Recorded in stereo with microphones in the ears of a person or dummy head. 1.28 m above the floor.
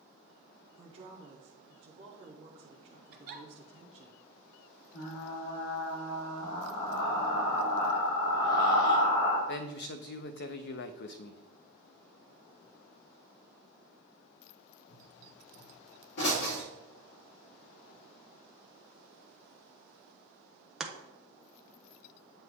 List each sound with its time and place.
0.8 s a woman speaking: 30° right (ahead or behind), 0.7 m
3.1 s a giggle: 55° right (ahead or behind), 1.5 m
4.9 s frying: 75° left (ahead or behind), 2.5 m
9.5 s a man speaking: 65° left (ahead or behind), 0.6 m
14.9 s a pop: 70° left (ahead or behind), 1.8 m
20.8 s chopping: centre (ahead or behind), 0.7 m